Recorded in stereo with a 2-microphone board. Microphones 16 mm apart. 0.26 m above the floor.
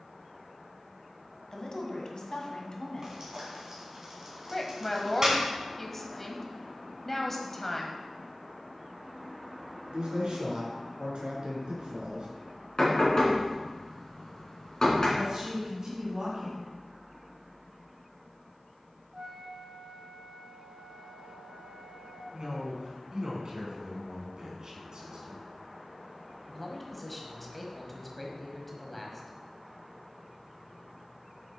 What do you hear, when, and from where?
1.5 s a woman speaking: 35° left (ahead or behind), 1.7 m; by 3.2 s 60° left (ahead or behind), 2 m
3.0 s frying: 40° right (ahead or behind), 2.5 m
4.5 s a woman speaking: 15° left (ahead or behind), 1.3 m
9.9 s a man speaking: 70° right (ahead or behind), 3 m
12.8 s knocking: 40° left (ahead or behind), 3 m
15.2 s a woman speaking: 40° right (ahead or behind), 1.9 m
19.1 s a flute: 80° right, 4 m
22.3 s a man speaking: 50° right (ahead or behind), 2.5 m
26.5 s a man speaking: 5° left (ahead or behind), 1.3 m